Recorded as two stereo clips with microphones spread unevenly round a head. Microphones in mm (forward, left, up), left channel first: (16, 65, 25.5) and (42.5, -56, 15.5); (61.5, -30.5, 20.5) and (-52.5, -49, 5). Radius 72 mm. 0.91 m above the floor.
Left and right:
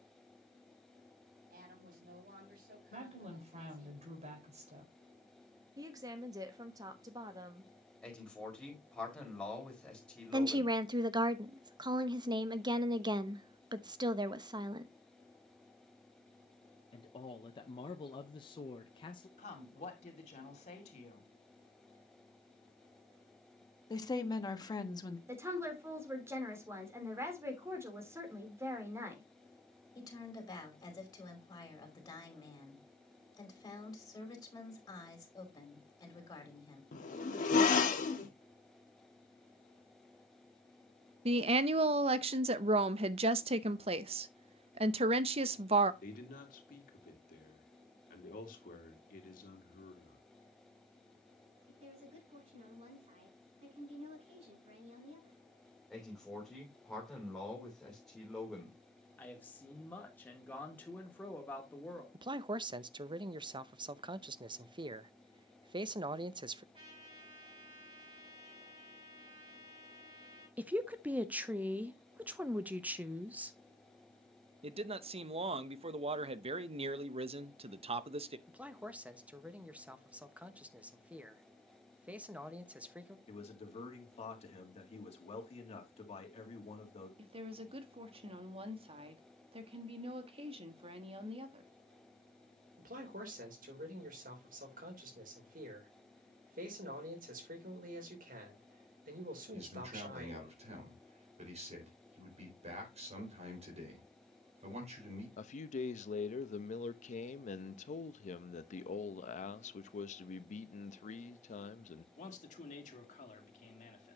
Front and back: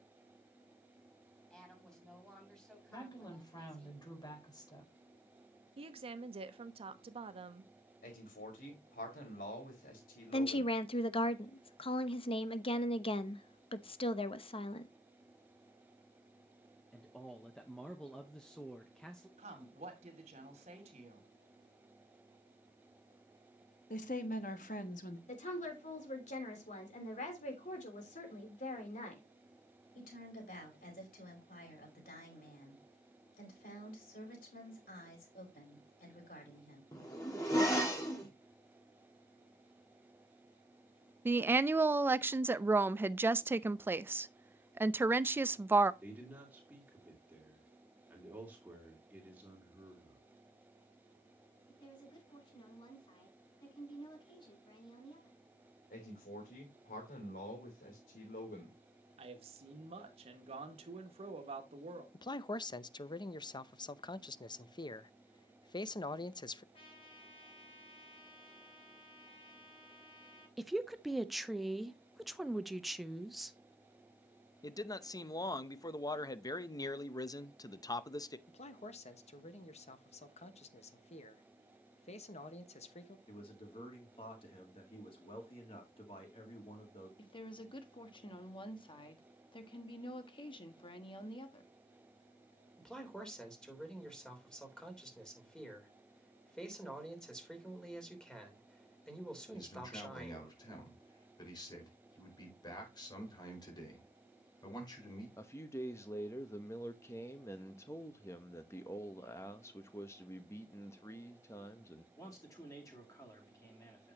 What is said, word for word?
Adam was no longer so Magdalene frowned and drew back a step. He examined it from top to bottom. eighteen forty, partner-in-law with S T Then she ran through the gardens, calling his name again and again, but still there was silence. And all at that marvel of the sword, castle... Come, what did the general say to you? They say men are friends when... The tumbler fools were generous ones, and the raspberry cordial was certainly very nice. He turned about as if to inquire of the dying man, and found Sir Richmond's eyes open and regarding him. The annual elections at Rome had just taken place, and Terentius Var... They did not speak of it there, and elsewhere it is unheard of. If there is a good fortune on one side, there can be no occasion for any on the other. eighteen forty, partner-in-law with S T Logan. I have seen much and gone to and fro about the world. Apply horse sense to ridding yourself of self-consciousness and fear. Face an audience as... If you could be a tree, which one would you choose? It did not seem long before the water had very nearly risen to the top of the stage. Apply horse sense to ridding yourself of self-consciousness and fear. Face an audience as frequent... It was a diverting thought to him that he was wealthy enough to buy every one of those... If there is a good fortune on one side, there can be no occasion for any on the other. Apply horse sense to ridding yourself of self-consciousness and fear. Face an audience as frequently as you can, and you will soon He's stop been traveling shying. out of town, but he said he would be back sometime today. I want you to meet... A few days later, the miller came and told him that the old ass, which was to be beaten three times and... Once the true nature of color became manifest.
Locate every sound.
1.5 s a woman speaking: 75° right, 5 m
2.9 s a woman speaking: 45° right, 4.5 m
5.8 s a woman speaking: 140° right, 1.0 m
8.0 s a man speaking: 20° left, 4.5 m
10.3 s a woman speaking: 30° right, 0.9 m
16.9 s a man speaking: 105° left, 0.8 m
19.4 s a woman speaking: 150° left, 2.5 m
23.9 s a woman speaking: 40° left, 1.3 m
25.3 s a woman speaking: 10° right, 3 m
29.9 s a woman speaking: 40° left, 4.5 m
36.9 s a zipper: 80° left, 1.6 m
41.2 s a woman speaking: 105° right, 0.5 m
46.0 s a man speaking: 115° left, 2 m
51.7 s a woman speaking: 35° right, 6.5 m
55.9 s a man speaking: 15° left, 3 m
59.2 s a man speaking: straight behind, 1.5 m
62.1 s a man speaking: 40° right, 0.6 m
66.7 s a trumpet: 30° right, 6 m
70.6 s a woman speaking: 105° right, 0.7 m
74.6 s a man speaking: 50° right, 0.7 m
78.5 s a man speaking: 5° right, 1.2 m
83.3 s a man speaking: 65° left, 2.5 m
87.2 s a woman speaking: 40° right, 1.5 m
92.8 s a man speaking: 75° right, 3 m
99.5 s a man speaking: 45° right, 4.5 m
105.4 s a man speaking: 85° left, 0.8 m
112.2 s a man speaking: 80° left, 2.5 m